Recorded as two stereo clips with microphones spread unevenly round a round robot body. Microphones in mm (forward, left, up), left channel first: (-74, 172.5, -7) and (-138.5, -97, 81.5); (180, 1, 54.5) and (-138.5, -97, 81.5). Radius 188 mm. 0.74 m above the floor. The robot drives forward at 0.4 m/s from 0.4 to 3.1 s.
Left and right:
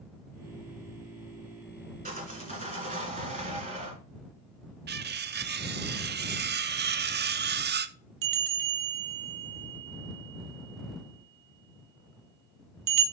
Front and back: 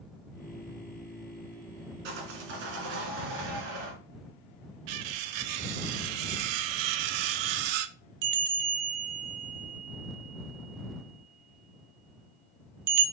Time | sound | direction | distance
2.0 | sawing | 160° right | 2 m
4.9 | cutlery clinking | 160° right | 0.6 m
8.2 | a bell | 125° right | 0.8 m